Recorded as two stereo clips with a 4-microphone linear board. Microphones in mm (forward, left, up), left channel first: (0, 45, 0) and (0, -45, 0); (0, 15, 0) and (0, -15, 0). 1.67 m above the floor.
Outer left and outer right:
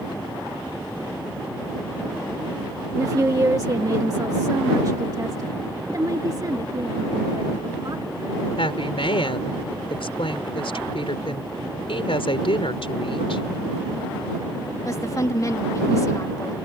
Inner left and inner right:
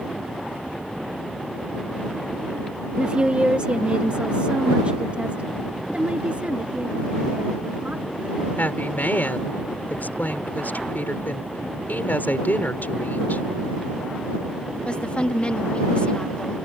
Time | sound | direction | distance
3.0 | a woman speaking | 35° right (ahead or behind) | ?
8.6 | a woman speaking | 80° left | ?
14.8 | a woman speaking | 40° left (ahead or behind) | ?